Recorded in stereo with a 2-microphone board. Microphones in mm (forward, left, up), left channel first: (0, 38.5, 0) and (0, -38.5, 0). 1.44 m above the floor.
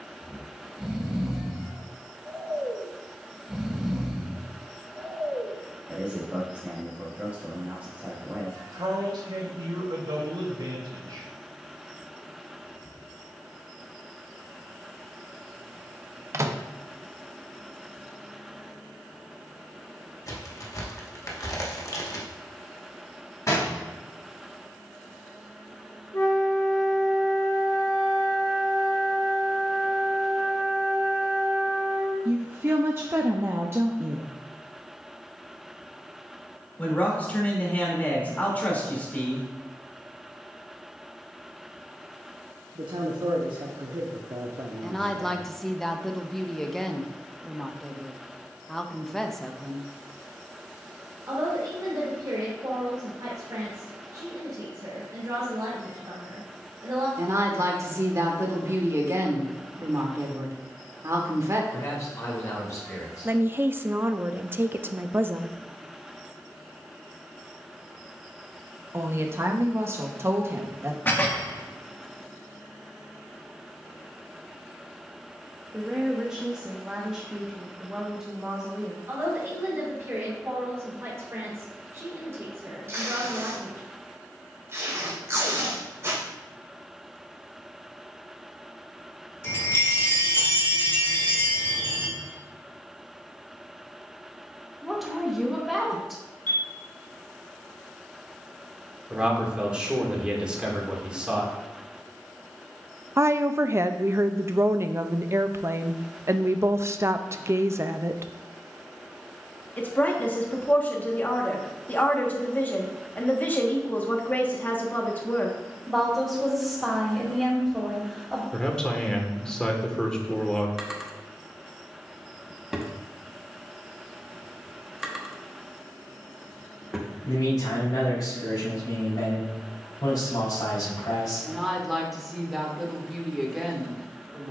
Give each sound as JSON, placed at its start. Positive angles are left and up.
{"t": 0.2, "sound": "snoring", "side_deg": -5, "distance_m": 1.0}
{"t": 5.9, "sound": "a man speaking", "side_deg": -20, "distance_m": 1.2}
{"t": 8.7, "sound": "a man speaking", "side_deg": -80, "distance_m": 3.0}
{"t": 12.6, "sound": "whispering", "side_deg": 55, "distance_m": 1.2}
{"t": 16.3, "sound": "a microwave", "side_deg": -35, "distance_m": 0.6}
{"t": 20.3, "sound": "a crack", "side_deg": 45, "distance_m": 1.3}
{"t": 23.5, "sound": "knocking", "side_deg": 45, "distance_m": 1.8}
{"t": 26.1, "sound": "a flute", "side_deg": 45, "distance_m": 2.5}
{"t": 32.2, "sound": "a woman speaking", "side_deg": -35, "distance_m": 0.6}
{"t": 36.8, "sound": "a man speaking", "side_deg": 20, "distance_m": 2.5}
{"t": 42.8, "sound": "a man speaking", "side_deg": -75, "distance_m": 1.0}
{"t": 44.8, "sound": "a woman speaking", "side_deg": 5, "distance_m": 0.8}
{"t": 51.3, "sound": "a woman speaking", "side_deg": -50, "distance_m": 2.5}
{"t": 57.2, "sound": "a woman speaking", "side_deg": -40, "distance_m": 1.6}
{"t": 61.7, "sound": "a man speaking", "side_deg": 45, "distance_m": 2.5}
{"t": 63.2, "sound": "a woman speaking", "side_deg": -30, "distance_m": 0.5}
{"t": 68.9, "sound": "a woman speaking", "side_deg": -35, "distance_m": 1.0}
{"t": 71.0, "sound": "dishes clattering", "side_deg": 30, "distance_m": 1.7}
{"t": 75.7, "sound": "a woman speaking", "side_deg": -10, "distance_m": 0.9}
{"t": 79.1, "sound": "a woman speaking", "side_deg": -35, "distance_m": 4.0}
{"t": 82.9, "sound": "tape being pulled", "side_deg": -35, "distance_m": 2.5}
{"t": 89.4, "sound": "a chime", "side_deg": 35, "distance_m": 2.5}
{"t": 94.8, "sound": "a woman speaking", "side_deg": 0, "distance_m": 1.1}
{"t": 96.5, "sound": "a chime", "side_deg": -65, "distance_m": 2.5}
{"t": 99.1, "sound": "a man speaking", "side_deg": -15, "distance_m": 2.0}
{"t": 103.2, "sound": "a woman speaking", "side_deg": -35, "distance_m": 0.5}
{"t": 109.8, "sound": "a woman speaking", "side_deg": 25, "distance_m": 1.4}
{"t": 115.9, "sound": "a woman speaking", "side_deg": 0, "distance_m": 3.0}
{"t": 118.5, "sound": "a man speaking", "side_deg": 10, "distance_m": 1.5}
{"t": 120.8, "sound": "a drawer", "side_deg": -5, "distance_m": 1.1}
{"t": 127.2, "sound": "a man speaking", "side_deg": 65, "distance_m": 4.0}
{"t": 131.4, "sound": "a woman speaking", "side_deg": 0, "distance_m": 2.0}